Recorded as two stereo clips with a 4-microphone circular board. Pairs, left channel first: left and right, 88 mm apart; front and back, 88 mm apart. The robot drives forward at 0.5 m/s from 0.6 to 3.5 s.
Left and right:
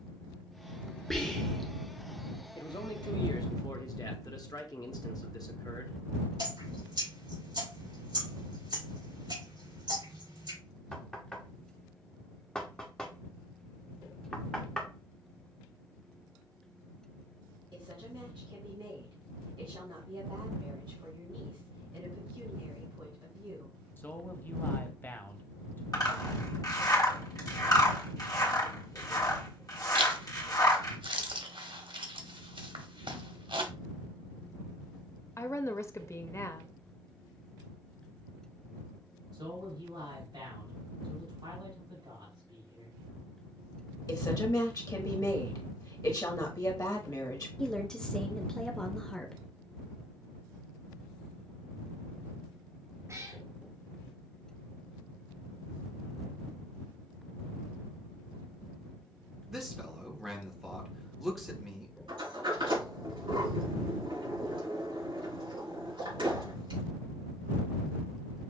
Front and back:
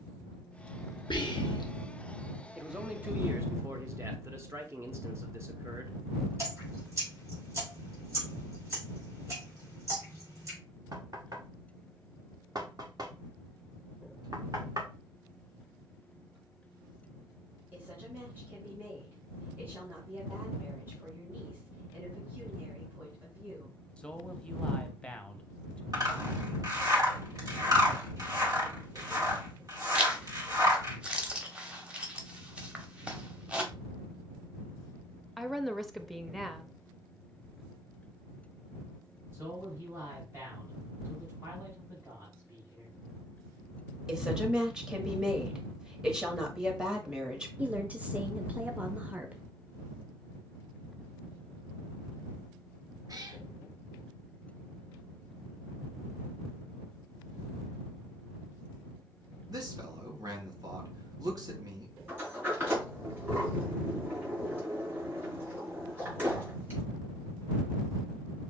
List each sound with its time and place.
1.1 s whispering: 5° left, 1.0 m
2.5 s a man speaking: 95° left, 0.9 m; by 6.0 s 125° left, 1.0 m
6.4 s dripping: 125° right, 4 m
10.9 s knocking: 165° left, 1.1 m
17.7 s a woman speaking: 110° right, 2 m
24.0 s a man speaking: 65° left, 0.7 m
25.9 s a zipper: 135° left, 2 m
29.9 s a zipper: 105° right, 0.9 m
35.4 s a woman speaking: 90° left, 0.6 m
39.3 s a man speaking: 125° right, 4 m
44.1 s a woman speaking: 105° left, 1.4 m
47.6 s a woman speaking: 155° left, 0.6 m
53.1 s a cat meowing: 145° right, 1.2 m
59.5 s a man speaking: straight behind, 1.4 m
62.1 s a sliding door: 115° right, 4 m